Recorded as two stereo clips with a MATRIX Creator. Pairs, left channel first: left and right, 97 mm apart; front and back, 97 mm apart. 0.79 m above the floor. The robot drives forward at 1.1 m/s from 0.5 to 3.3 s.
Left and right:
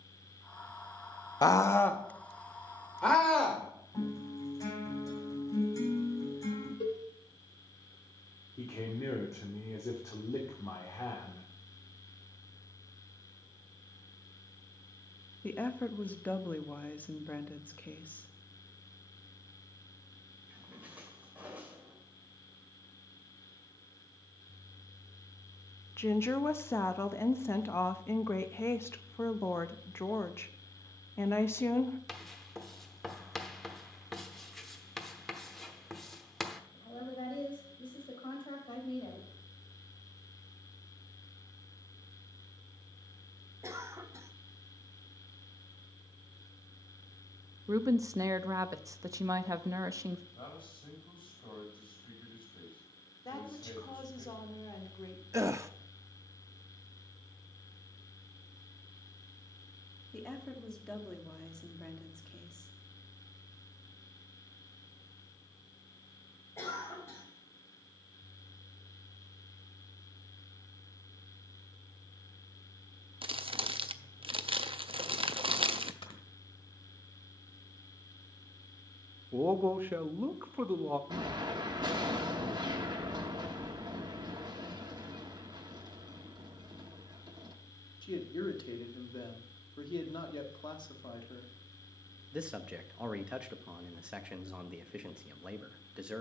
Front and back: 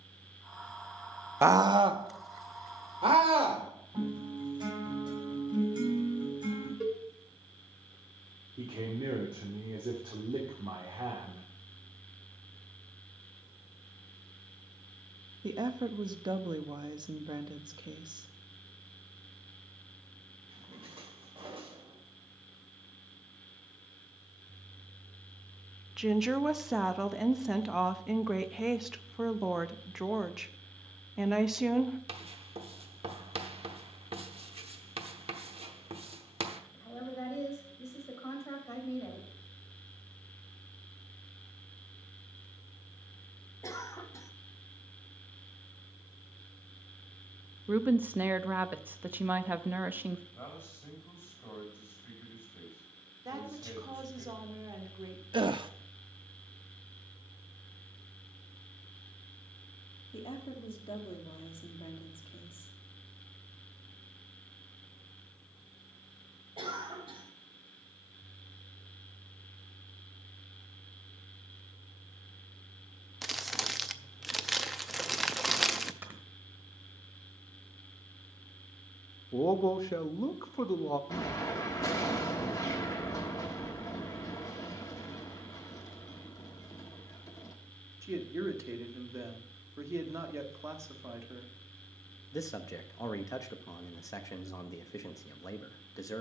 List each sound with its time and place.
1.4 s a scream: 120° left, 0.5 m; by 3.6 s 170° left, 2.5 m
3.9 s a guitar: 140° left, 5.5 m
6.8 s a cowbell: 100° left, 1.4 m
8.6 s a man speaking: 145° left, 1.6 m
15.4 s a woman speaking: 160° left, 0.8 m
20.5 s a splash: 165° right, 2 m
26.0 s a woman speaking: 100° left, 0.6 m
32.1 s writing: 175° left, 0.9 m
36.7 s a woman speaking: 60° left, 4 m
43.6 s a cough: 40° right, 1.0 m
47.7 s a woman speaking: 120° right, 0.5 m
50.3 s a man speaking: 70° left, 5 m
53.2 s a woman speaking: 135° left, 1.7 m
55.3 s a gasp: 145° right, 0.5 m
60.1 s a woman speaking: 10° left, 1.5 m
66.6 s a cough: 150° left, 3.5 m
73.2 s crumpling: 90° right, 0.5 m
76.0 s snoring: 110° left, 1.1 m
79.3 s a man speaking: 30° right, 0.7 m
81.1 s an explosion: 50° right, 1.2 m
88.0 s a man speaking: 120° left, 1.2 m
92.3 s a man speaking: 15° right, 0.9 m